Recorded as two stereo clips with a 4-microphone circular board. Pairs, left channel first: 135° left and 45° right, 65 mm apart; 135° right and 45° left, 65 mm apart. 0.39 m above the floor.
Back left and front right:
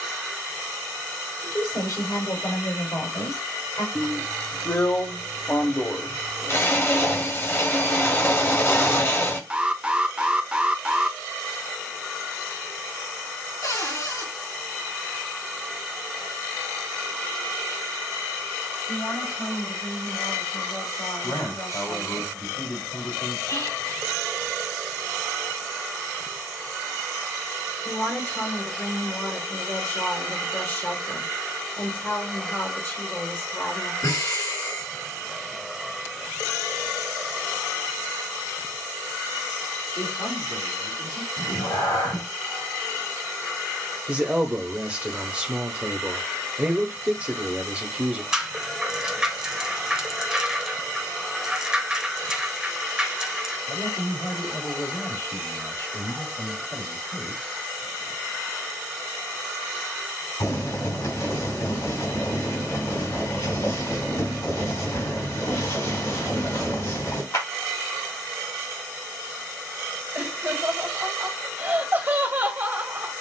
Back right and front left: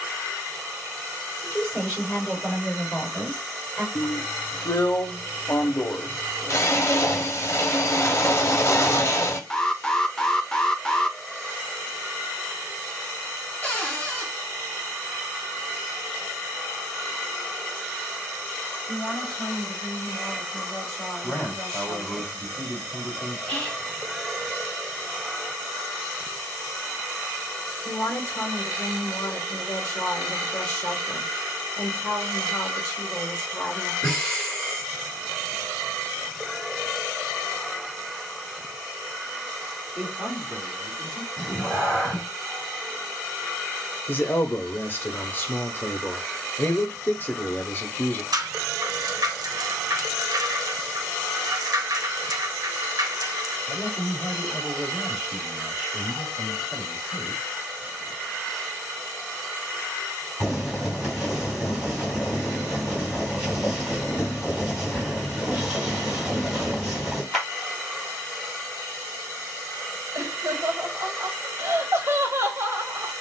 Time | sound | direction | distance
1.4 | a woman speaking | 145° left | 4.5 m
4.0 | a drill | 175° right | 0.9 m
9.5 | an alarm | 80° right | 0.6 m
13.6 | a cupboard door | 155° left | 3.5 m
18.9 | a woman speaking | 150° left | 4 m
21.2 | a man speaking | 150° left | 3 m
23.5 | whispering | 150° left | 4.5 m
27.9 | a woman speaking | 170° left | 1.7 m
34.0 | breathing | 150° left | 2.5 m
40.0 | a man speaking | 140° left | 2.5 m
41.4 | a cat meowing | 140° left | 2.5 m
44.1 | a man speaking | 105° right | 1.0 m
48.3 | a rattle | 35° left | 1.1 m
53.7 | a man speaking | 135° left | 2.5 m
60.4 | boiling | 130° left | 3.5 m
67.3 | a clap | 140° left | 2.5 m
70.2 | laughter | 10° left | 1.7 m